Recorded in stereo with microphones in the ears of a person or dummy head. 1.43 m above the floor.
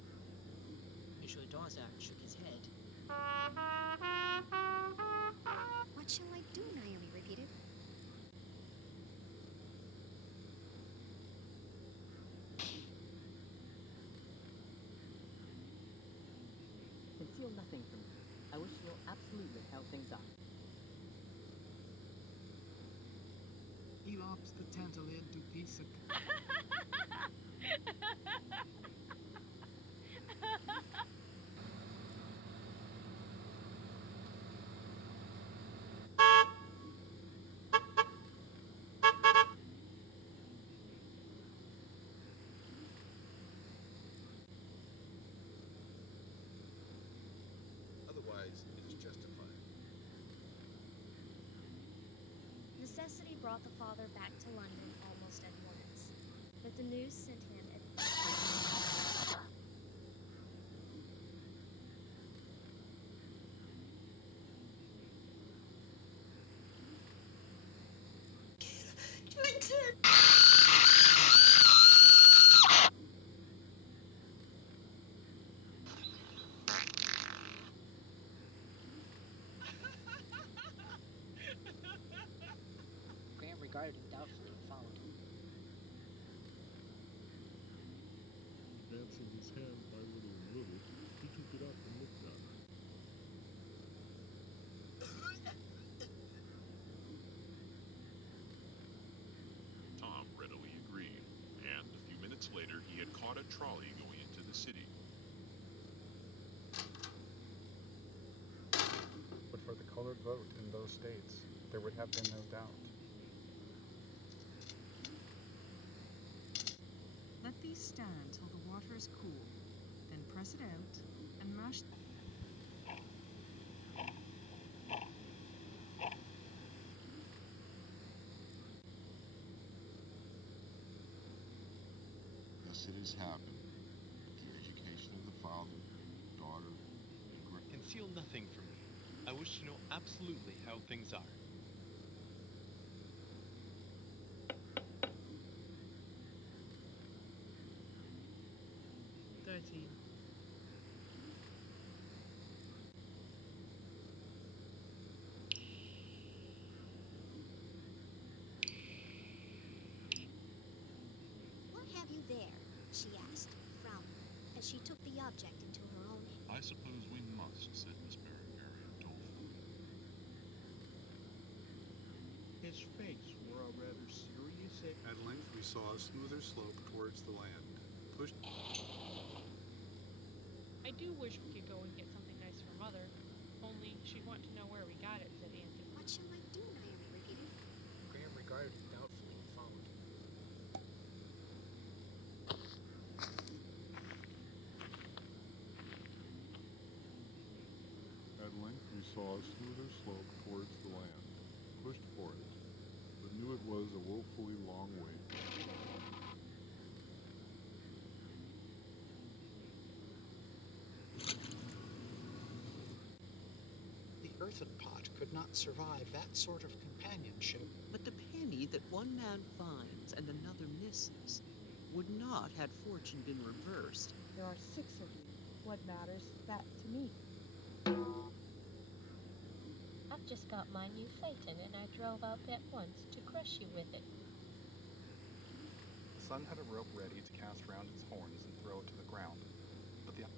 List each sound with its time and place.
1.2 s a woman speaking: 75° left (ahead or behind)
3.1 s a trumpet: 90° right
6.0 s a woman speaking: 60° right (ahead or behind)
12.6 s a gunshot: 40° left (ahead or behind)
17.2 s a man speaking: 20° left (ahead or behind)
24.1 s a man speaking: 55° left (ahead or behind)
26.1 s laughter: 5° right (ahead or behind)
31.6 s a microwave: 55° right (ahead or behind)
36.2 s a car horn: 75° right (ahead or behind)
48.1 s a man speaking: 65° left (ahead or behind)
52.8 s a woman speaking: 50° left (ahead or behind)
58.0 s a scream: 25° left (ahead or behind)
68.6 s a sneeze: 50° left (ahead or behind)
70.0 s a scream: 35° left (ahead or behind)
75.9 s a bird: 80° right
79.6 s laughter: 60° right (ahead or behind)
83.4 s a man speaking: 25° right (ahead or behind)
88.8 s a man speaking: 50° left (ahead or behind)
95.0 s a cough: 85° left
100.0 s a man speaking: 80° right
106.7 s a door slam: 85° left
109.5 s a man speaking: 15° right (ahead or behind)
112.1 s a camera shutter: 65° left (ahead or behind)
117.4 s a woman speaking: 50° left (ahead or behind)
121.9 s ticking: 40° left (ahead or behind)
132.6 s a man speaking: 25° right (ahead or behind)
137.7 s a man speaking: 5° right (ahead or behind)
144.5 s knocking: 15° left (ahead or behind)
149.4 s a woman speaking: 40° left (ahead or behind)
155.5 s dripping: 10° right (ahead or behind)
161.7 s a woman speaking: 75° left (ahead or behind)
166.5 s a man speaking: 55° right (ahead or behind)
172.6 s a man speaking: 55° left (ahead or behind)
175.0 s a man speaking: 75° right (ahead or behind)
178.4 s a sliding door: 5° left (ahead or behind)
180.8 s a woman speaking: 35° right (ahead or behind)
185.9 s a woman speaking: 75° left (ahead or behind)
188.1 s a man speaking: 75° right (ahead or behind)
190.7 s a pop: 75° right (ahead or behind)
192.5 s footsteps: 50° left (ahead or behind); by 196.7 s 65° left (ahead or behind)
198.4 s a man speaking: 25° left (ahead or behind)
205.3 s an explosion: 45° left (ahead or behind)
211.1 s a splash: 30° left (ahead or behind)
214.2 s a woman speaking: 50° left (ahead or behind)
217.9 s a woman speaking: 85° left
224.4 s a woman speaking: 25° left (ahead or behind)
227.9 s a snare drum: 20° left (ahead or behind)
230.1 s a woman speaking: 25° right (ahead or behind)
236.2 s a man speaking: 15° right (ahead or behind)